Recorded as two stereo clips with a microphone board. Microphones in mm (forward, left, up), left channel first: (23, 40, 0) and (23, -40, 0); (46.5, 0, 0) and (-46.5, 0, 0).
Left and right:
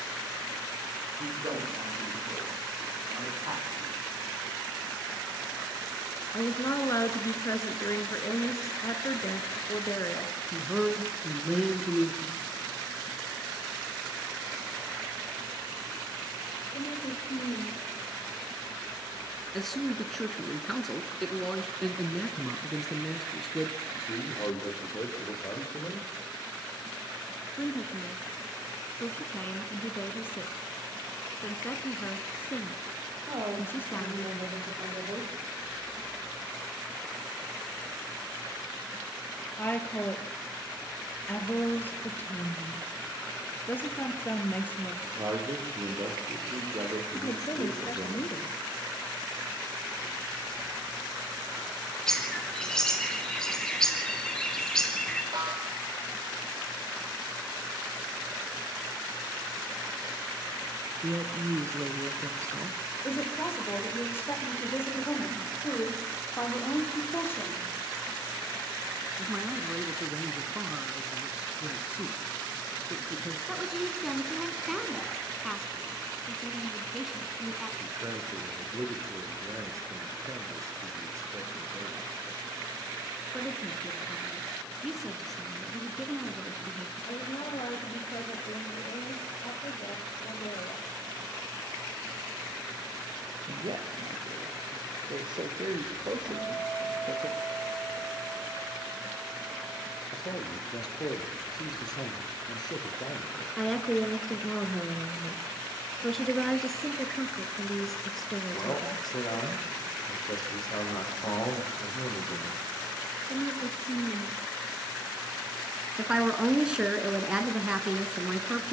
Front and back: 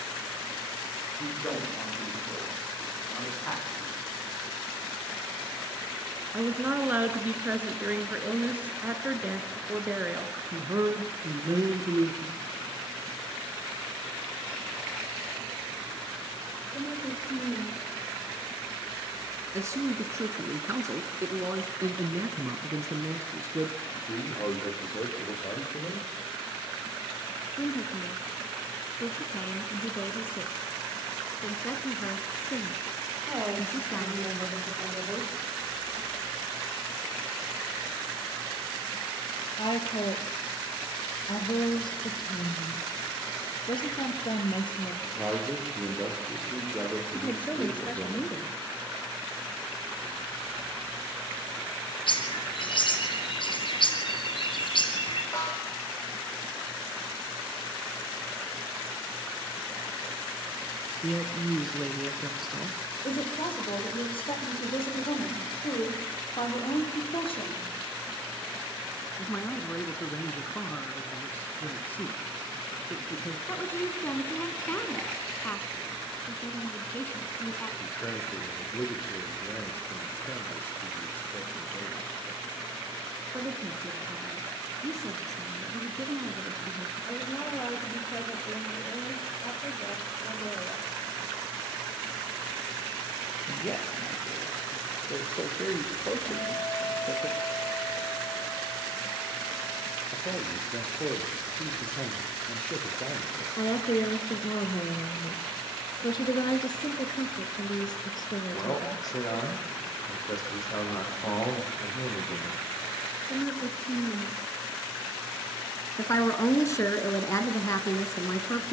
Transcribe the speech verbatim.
You don't want to be killed. Not attacked. I was not allowed to be present during her illness, at her death, or burial. To her, the remains in the As soon as the church was in council, it launched an anathema against the masters who had... How is that she said? What time for them? Bring her to me. So she came, and he bade her sit. Then said to her, Sing. Oh, and she sang. I call it Avils Atonement. Was it not done mention of private to industriously gather to the so it's like a meeting. Yet you, Lady of Grimsville. Is it possible that you expect me to visit a woman who, by her own confession... If my eyes were able to range afar, I doubtless would have seen it. Because... What would you have done if you hadn't found us? Asked her, forgetting his impatience and the act... To transfer an obligatory glance from the canvas to the expectant lady. But admit, dear comrade, you said just now that you had given our word to behave. I was not allowed to be present during her illness, at her death, or burial. And yet, my dear Watson, they're so very closely connected that the... Apologies, Miss Ford. Please descend. I'm sure to dine with her. I acquiesced in all her arrangements, for she derived a simple comfort from these external well, tokens. Said I, I trust we shall not fall at home again. But not for ten minutes. If I were only sure it would add to the happiness of my poor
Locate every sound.
1.2 s a man speaking: 65° right, 9.5 m; by 3.9 s 60° right, 11 m
6.3 s a woman speaking: 115° left, 1.8 m
10.5 s a man speaking: 175° right, 1.6 m
16.7 s a woman speaking: 90° left, 4 m
19.5 s a man speaking: 175° left, 1.1 m
23.8 s a man speaking: 45° left, 4 m
27.6 s a woman speaking: 50° left, 1.3 m
33.3 s a woman speaking: 110° right, 5.5 m
39.6 s a woman speaking: 25° left, 2.5 m
45.0 s a man speaking: 95° right, 3 m
47.1 s a woman speaking: 70° left, 2.5 m
52.1 s a bird: 10° left, 2.5 m
55.3 s a snare drum: 55° right, 6.5 m
61.0 s a woman speaking: 90° right, 1.3 m
63.0 s a woman speaking: 30° left, 5.5 m
69.2 s a man speaking: 40° right, 1.1 m
73.5 s a woman speaking: 10° right, 1.5 m
77.8 s a man speaking: 65° right, 2.5 m
83.3 s a woman speaking: straight behind, 1.8 m
87.0 s a woman speaking: 80° left, 3.5 m
93.5 s a man speaking: 75° right, 3 m
96.3 s a guitar: 55° right, 7.5 m
100.1 s a man speaking: 75° left, 3 m
103.6 s a woman speaking: 5° left, 1.6 m
108.5 s a man speaking: 50° left, 5.5 m
113.2 s a woman speaking: 60° left, 1.4 m
116.0 s a woman speaking: 20° right, 1.3 m